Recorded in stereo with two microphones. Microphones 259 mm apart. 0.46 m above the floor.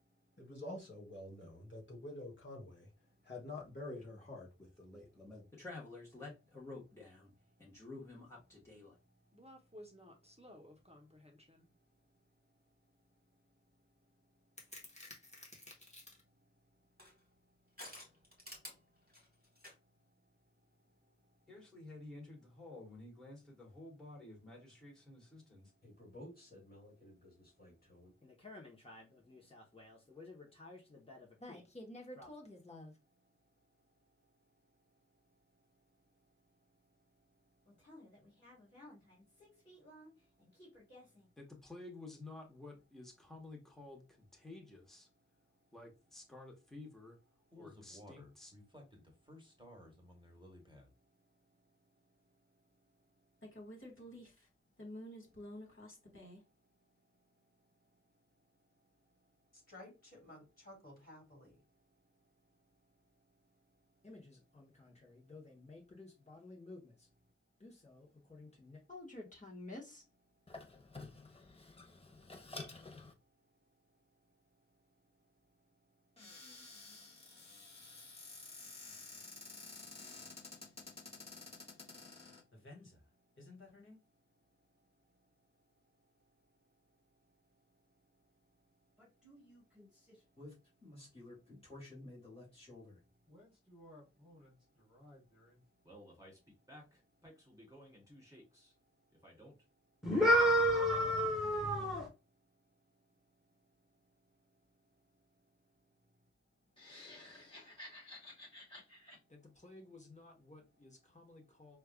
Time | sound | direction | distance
0.4 | a man speaking | 45° left (ahead or behind) | 2 m
5.5 | a man speaking | 10° left (ahead or behind) | 0.9 m
9.3 | a woman speaking | 25° right (ahead or behind) | 0.7 m
14.6 | a crack | 25° left (ahead or behind) | 0.9 m
17.0 | crushing | 35° right (ahead or behind) | 1.1 m
21.5 | a man speaking | centre (ahead or behind) | 1.7 m
25.8 | a man speaking | 35° left (ahead or behind) | 2.0 m
28.2 | a man speaking | 20° left (ahead or behind) | 0.7 m
31.4 | a woman speaking | 25° left (ahead or behind) | 0.9 m
37.6 | a woman speaking | 45° left (ahead or behind) | 1.8 m
41.4 | a man speaking | centre (ahead or behind) | 0.8 m
47.5 | a man speaking | 20° right (ahead or behind) | 1.1 m
53.4 | a woman speaking | 50° left (ahead or behind) | 1.4 m
59.5 | a woman speaking | 35° left (ahead or behind) | 2.5 m
64.0 | a man speaking | 25° left (ahead or behind) | 0.8 m
68.9 | a woman speaking | 30° left (ahead or behind) | 1.1 m
70.5 | a squeak | 25° left (ahead or behind) | 0.5 m
76.2 | a cupboard door | 25° left (ahead or behind) | 1.7 m
82.5 | a man speaking | 50° left (ahead or behind) | 1.4 m
89.0 | a man speaking | 5° right (ahead or behind) | 2.5 m
90.4 | a man speaking | 20° left (ahead or behind) | 1.9 m
93.3 | a man speaking | 5° right (ahead or behind) | 1.9 m
95.8 | a man speaking | 10° right (ahead or behind) | 1.6 m
100.0 | a scream | centre (ahead or behind) | 1.1 m
106.8 | laughter | 20° left (ahead or behind) | 2 m
109.3 | a man speaking | 25° left (ahead or behind) | 0.9 m